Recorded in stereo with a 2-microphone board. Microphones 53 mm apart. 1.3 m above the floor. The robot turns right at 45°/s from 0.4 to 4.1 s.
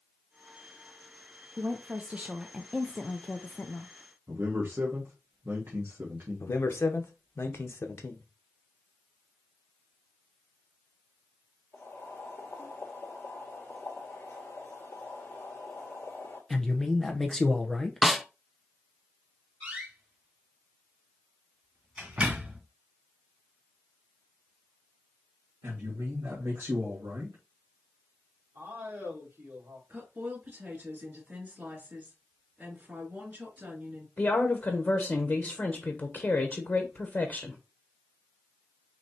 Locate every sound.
1.6 s a woman speaking: 55° right, 0.5 m; by 3.9 s 45° left, 0.5 m
4.3 s a man speaking: 60° right (ahead or behind), 1.4 m
6.4 s a man speaking: 65° left (ahead or behind), 1.1 m
11.7 s boiling: 55° left (ahead or behind), 2 m
16.5 s a man speaking: 15° left (ahead or behind), 1.0 m
18.0 s a snare drum: centre (ahead or behind), 0.6 m
19.6 s a door slam: 30° right (ahead or behind), 1.8 m
25.6 s a man speaking: 70° right (ahead or behind), 1.8 m
28.6 s a man speaking: 60° right (ahead or behind), 2 m
29.9 s a woman speaking: 45° right (ahead or behind), 2.5 m
34.2 s a woman speaking: 35° left (ahead or behind), 0.8 m